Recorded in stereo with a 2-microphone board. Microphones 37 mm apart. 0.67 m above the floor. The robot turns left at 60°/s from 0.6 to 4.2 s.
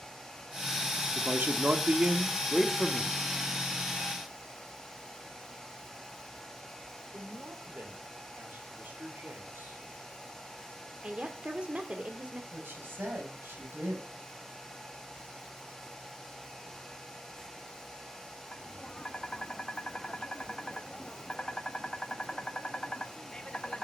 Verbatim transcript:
If I should not be in, wait for me. In what then? Asked Mister James. And yet there was method in his method. What she said, she did.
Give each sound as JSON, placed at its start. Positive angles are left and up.
{"t": 1.1, "sound": "a man speaking", "azimuth_deg": -95, "distance_m": 1.2}
{"t": 7.1, "sound": "a man speaking", "side_deg": -55, "distance_m": 2.5}
{"t": 11.0, "sound": "a woman speaking", "side_deg": -30, "distance_m": 2.0}
{"t": 12.5, "sound": "a woman speaking", "side_deg": -70, "distance_m": 4.0}
{"t": 18.5, "sound": "tapping", "side_deg": 30, "distance_m": 0.8}